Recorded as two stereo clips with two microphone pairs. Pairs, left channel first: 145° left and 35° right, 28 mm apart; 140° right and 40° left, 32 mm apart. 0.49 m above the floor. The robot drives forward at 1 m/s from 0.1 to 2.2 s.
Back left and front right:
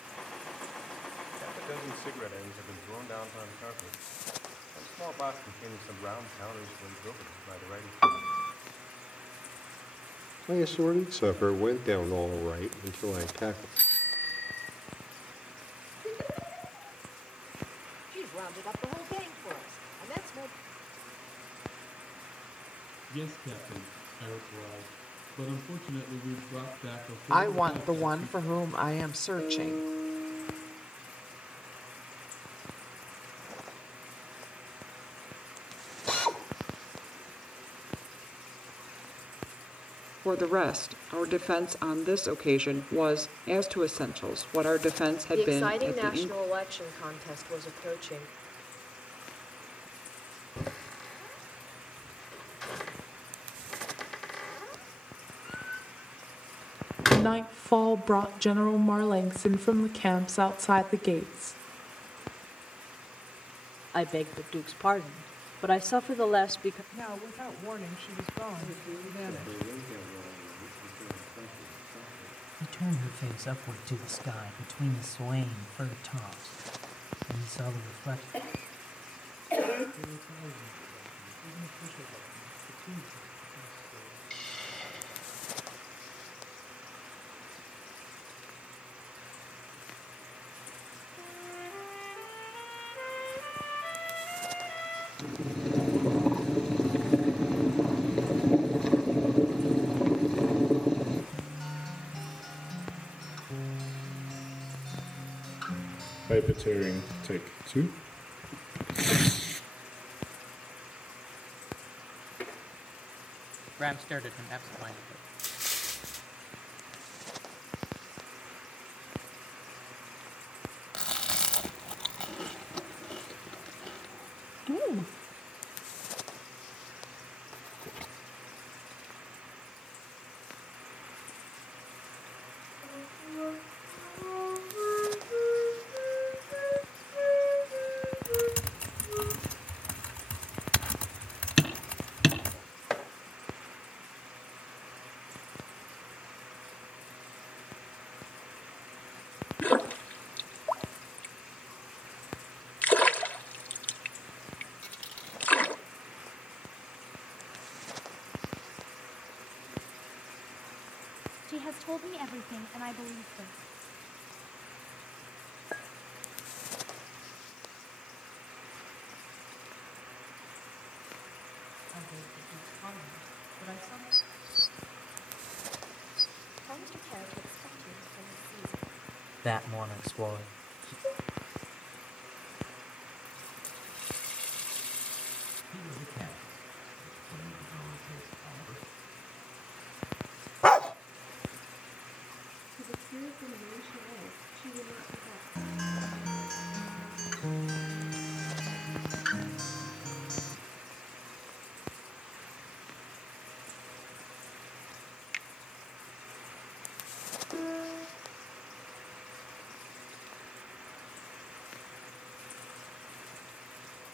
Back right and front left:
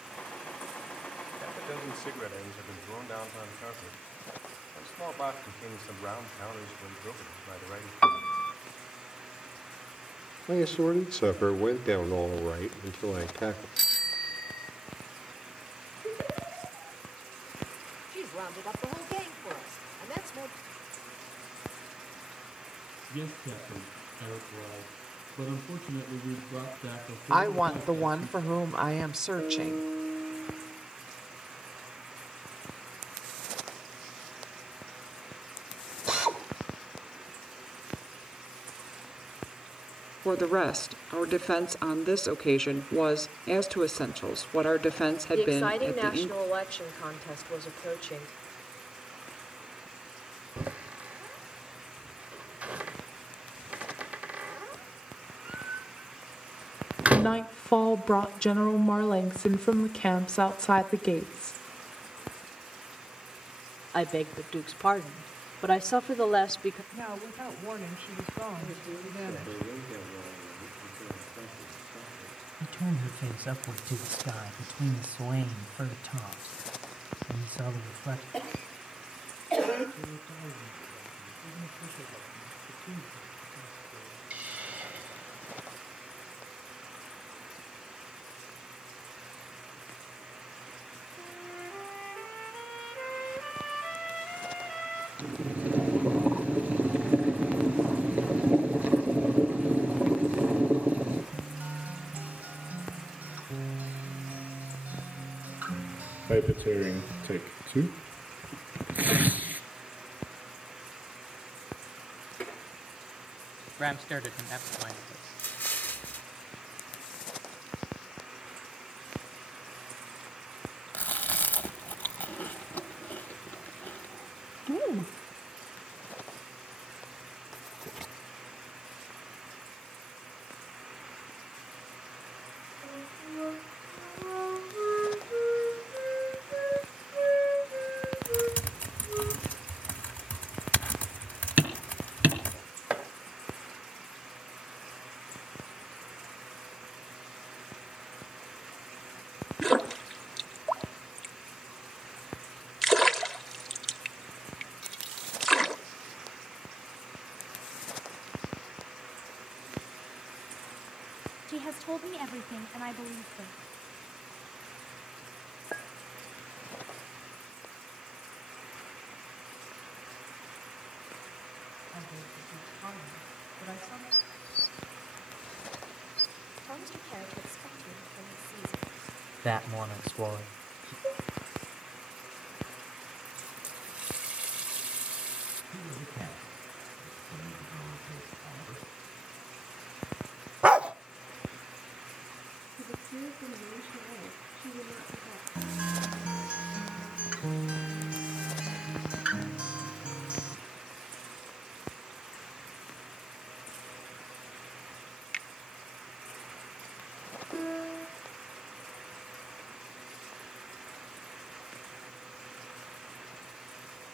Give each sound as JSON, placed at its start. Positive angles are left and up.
{"t": 1.4, "sound": "a man speaking", "azimuth_deg": 140, "distance_m": 1.8}
{"t": 8.0, "sound": "a piano", "azimuth_deg": -135, "distance_m": 0.9}
{"t": 10.5, "sound": "a man speaking", "azimuth_deg": -170, "distance_m": 1.1}
{"t": 13.8, "sound": "a bicycle bell", "azimuth_deg": 145, "distance_m": 2.0}
{"t": 16.0, "sound": "a giggle", "azimuth_deg": 85, "distance_m": 6.0}
{"t": 18.1, "sound": "a woman speaking", "azimuth_deg": 120, "distance_m": 1.8}
{"t": 19.5, "sound": "chopping", "azimuth_deg": 115, "distance_m": 3.0}
{"t": 23.1, "sound": "a man speaking", "azimuth_deg": 75, "distance_m": 6.5}
{"t": 27.3, "sound": "a woman speaking", "azimuth_deg": 105, "distance_m": 0.9}
{"t": 29.4, "sound": "a piano", "azimuth_deg": 90, "distance_m": 2.0}
{"t": 36.1, "sound": "a drill", "azimuth_deg": 110, "distance_m": 2.5}
{"t": 40.2, "sound": "a woman speaking", "azimuth_deg": -80, "distance_m": 1.0}
{"t": 45.3, "sound": "a woman speaking", "azimuth_deg": -130, "distance_m": 1.4}
{"t": 50.6, "sound": "a door slam", "azimuth_deg": 70, "distance_m": 0.6}
{"t": 57.1, "sound": "a woman speaking", "azimuth_deg": -140, "distance_m": 0.9}
{"t": 63.9, "sound": "a woman speaking", "azimuth_deg": 170, "distance_m": 0.8}
{"t": 66.9, "sound": "a woman speaking", "azimuth_deg": 85, "distance_m": 1.7}
{"t": 68.6, "sound": "a man speaking", "azimuth_deg": 140, "distance_m": 9.0}
{"t": 72.6, "sound": "a man speaking", "azimuth_deg": 90, "distance_m": 2.0}
{"t": 78.3, "sound": "a cough", "azimuth_deg": 150, "distance_m": 9.5}
{"t": 80.0, "sound": "a man speaking", "azimuth_deg": 80, "distance_m": 8.0}
{"t": 84.3, "sound": "a hiss", "azimuth_deg": 95, "distance_m": 3.5}
{"t": 91.2, "sound": "a trumpet", "azimuth_deg": 120, "distance_m": 5.0}
{"t": 95.2, "sound": "boiling", "azimuth_deg": 80, "distance_m": 6.0}
{"t": 101.3, "sound": "a guitar", "azimuth_deg": 70, "distance_m": 2.5}
{"t": 106.3, "sound": "tearing paper", "azimuth_deg": 75, "distance_m": 3.5}
{"t": 112.4, "sound": "tapping", "azimuth_deg": 180, "distance_m": 4.5}
{"t": 113.8, "sound": "a man speaking", "azimuth_deg": -15, "distance_m": 0.7}
{"t": 115.4, "sound": "an explosion", "azimuth_deg": -130, "distance_m": 0.7}
{"t": 120.9, "sound": "chewing", "azimuth_deg": -160, "distance_m": 0.6}
{"t": 127.5, "sound": "writing", "azimuth_deg": 125, "distance_m": 1.5}
{"t": 132.8, "sound": "a flute", "azimuth_deg": 105, "distance_m": 9.5}
{"t": 138.2, "sound": "typing on a keyboard", "azimuth_deg": -175, "distance_m": 2.0}
{"t": 141.6, "sound": "hammering", "azimuth_deg": 75, "distance_m": 3.0}
{"t": 142.9, "sound": "chopping", "azimuth_deg": 85, "distance_m": 1.5}
{"t": 149.6, "sound": "a splash", "azimuth_deg": 135, "distance_m": 0.9}
{"t": 154.8, "sound": "a dropped coin", "azimuth_deg": 130, "distance_m": 5.5}
{"t": 161.5, "sound": "a woman speaking", "azimuth_deg": -60, "distance_m": 0.9}
{"t": 165.7, "sound": "a clink", "azimuth_deg": 170, "distance_m": 0.9}
{"t": 171.9, "sound": "a woman speaking", "azimuth_deg": 105, "distance_m": 4.0}
{"t": 174.1, "sound": "dishes clattering", "azimuth_deg": -100, "distance_m": 0.7}
{"t": 176.6, "sound": "a woman speaking", "azimuth_deg": 125, "distance_m": 3.0}
{"t": 179.4, "sound": "a man speaking", "azimuth_deg": 80, "distance_m": 1.0}
{"t": 181.0, "sound": "dishes clattering", "azimuth_deg": 85, "distance_m": 1.4}
{"t": 183.2, "sound": "a running tap", "azimuth_deg": 95, "distance_m": 1.4}
{"t": 185.7, "sound": "a man speaking", "azimuth_deg": 100, "distance_m": 4.5}
{"t": 190.6, "sound": "a dog barking", "azimuth_deg": 90, "distance_m": 0.6}
{"t": 192.8, "sound": "a woman speaking", "azimuth_deg": 80, "distance_m": 4.5}
{"t": 195.6, "sound": "a guitar", "azimuth_deg": 90, "distance_m": 2.5}
{"t": 205.3, "sound": "a finger snap", "azimuth_deg": 180, "distance_m": 0.5}
{"t": 207.5, "sound": "a piano", "azimuth_deg": -175, "distance_m": 1.1}